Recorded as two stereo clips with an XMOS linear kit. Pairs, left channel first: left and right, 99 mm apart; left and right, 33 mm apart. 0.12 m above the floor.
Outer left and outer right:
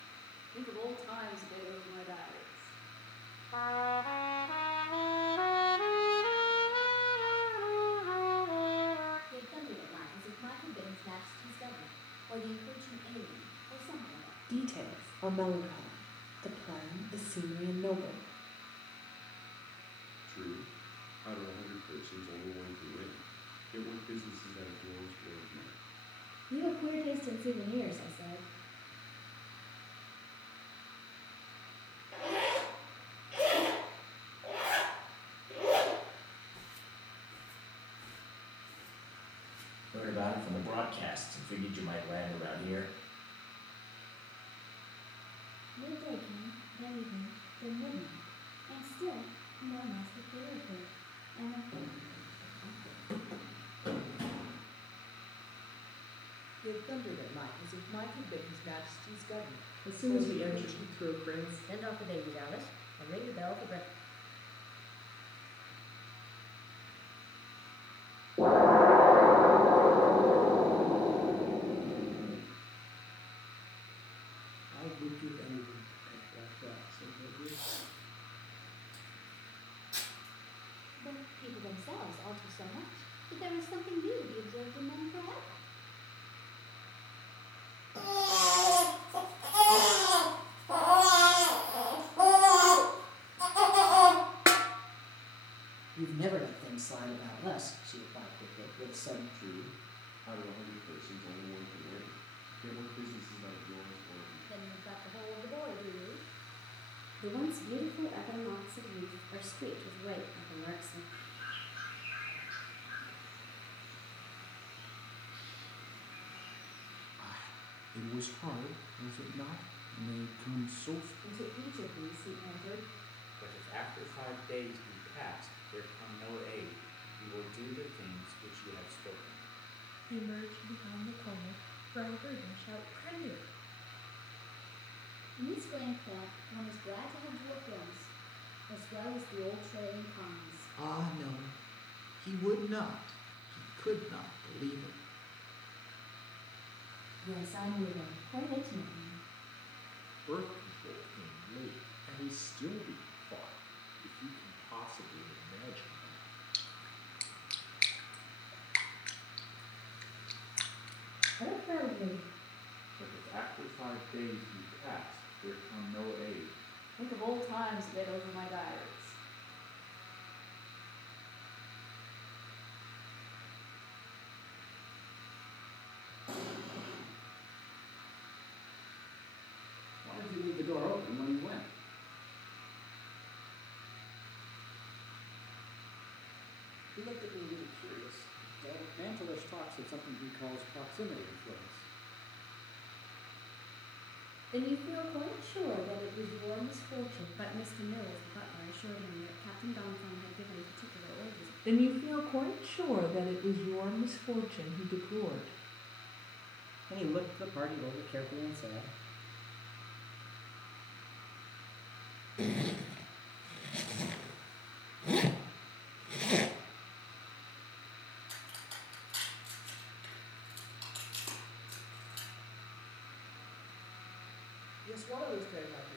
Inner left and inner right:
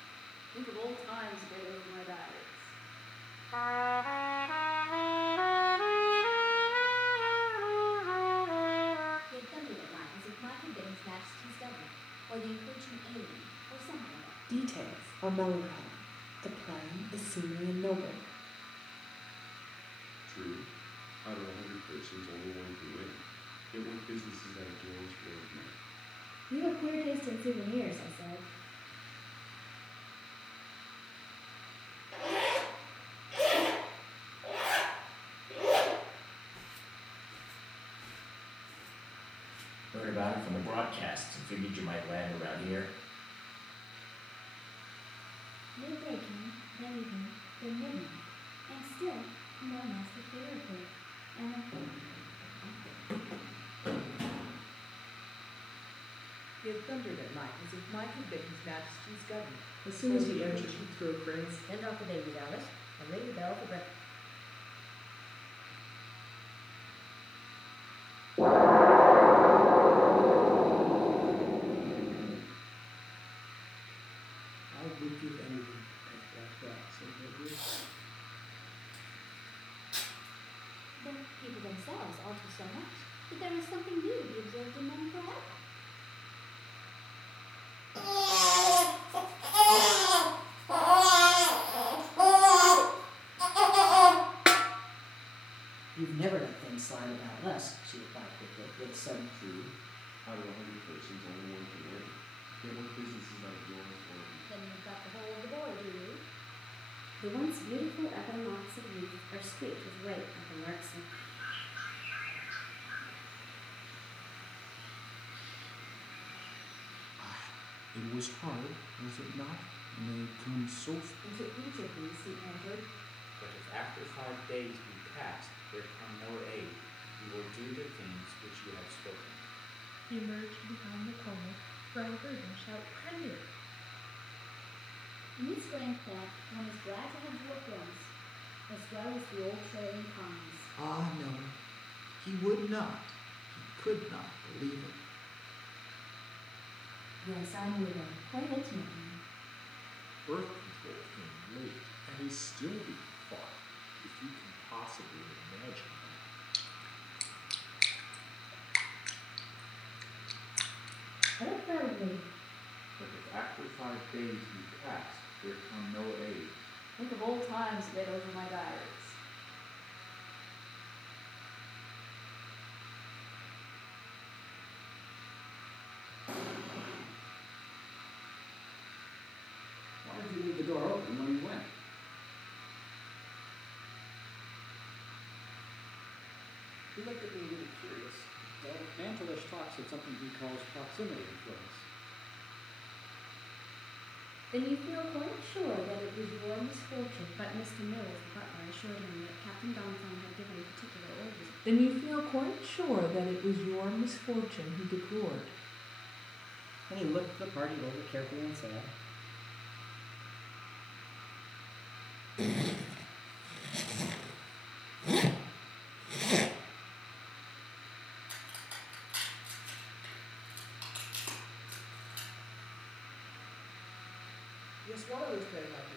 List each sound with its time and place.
0.5 s a woman speaking: 10° right (ahead or behind), 1.3 m; by 2.8 s 65° right (ahead or behind), 3 m
3.5 s a trumpet: 70° left (ahead or behind), 0.7 m
9.3 s a woman speaking: 20° right (ahead or behind), 4.5 m
14.5 s a woman speaking: 5° right (ahead or behind), 2.5 m
20.3 s a man speaking: 20° left (ahead or behind), 1.5 m
26.5 s a woman speaking: 60° right (ahead or behind), 3 m
32.1 s a zipper: 10° right (ahead or behind), 2.5 m
36.5 s footsteps: 5° left (ahead or behind), 2 m; by 39.7 s 35° right (ahead or behind), 5.5 m
39.9 s a man speaking: 60° right (ahead or behind), 3 m
45.8 s a woman speaking: 35° right (ahead or behind), 2.5 m
51.7 s running footsteps: 50° right (ahead or behind), 1.7 m; by 54.6 s 45° right (ahead or behind), 5 m
56.6 s a woman speaking: 45° left (ahead or behind), 1.4 m
59.9 s a woman speaking: 15° right (ahead or behind), 1.7 m
61.7 s a woman speaking: centre (ahead or behind), 1.2 m
68.4 s an explosion: 40° right (ahead or behind), 3 m
74.7 s a man speaking: 5° left (ahead or behind), 1.9 m
77.5 s tape being pulled: 30° right (ahead or behind), 3.5 m
81.0 s a woman speaking: 10° left (ahead or behind), 2 m
88.0 s a baby crying: 25° right (ahead or behind), 3 m
94.5 s a snare drum: 30° right (ahead or behind), 0.8 m
96.0 s a man speaking: 45° right (ahead or behind), 3 m
99.3 s a man speaking: centre (ahead or behind), 1.8 m
104.5 s a woman speaking: 20° left (ahead or behind), 1.2 m
107.2 s a woman speaking: 50° right (ahead or behind), 3 m
111.1 s a bird: 70° right (ahead or behind), 4 m
117.2 s a man speaking: 20° right (ahead or behind), 1.1 m
121.2 s a woman speaking: 55° right (ahead or behind), 2.5 m
123.4 s a man speaking: centre (ahead or behind), 2.5 m
130.1 s a woman speaking: 30° left (ahead or behind), 1.3 m
135.4 s a woman speaking: 50° right (ahead or behind), 3 m
140.8 s a woman speaking: centre (ahead or behind), 1.2 m
147.2 s a woman speaking: 70° right (ahead or behind), 4 m
150.3 s a man speaking: 15° left (ahead or behind), 1.3 m
156.5 s a splash: 15° left (ahead or behind), 0.9 m
161.4 s a woman speaking: 30° right (ahead or behind), 4.5 m
163.0 s a man speaking: 35° right (ahead or behind), 3.5 m
167.0 s a woman speaking: 35° right (ahead or behind), 4.5 m
176.3 s an explosion: 65° right (ahead or behind), 1.2 m
180.0 s a man speaking: 35° right (ahead or behind), 4.5 m
187.0 s a man speaking: 70° right (ahead or behind), 3 m
189.0 s a man speaking: 25° left (ahead or behind), 1.6 m
194.5 s a woman speaking: 35° right (ahead or behind), 2 m
197.4 s a woman speaking: 25° left (ahead or behind), 1.4 m
201.7 s a woman speaking: 10° right (ahead or behind), 2.0 m
206.9 s a man speaking: 20° right (ahead or behind), 1.1 m
212.4 s a zipper: 10° left (ahead or behind), 0.7 m
218.3 s a crack: 70° right (ahead or behind), 3.5 m
224.8 s a woman speaking: 5° left (ahead or behind), 2.5 m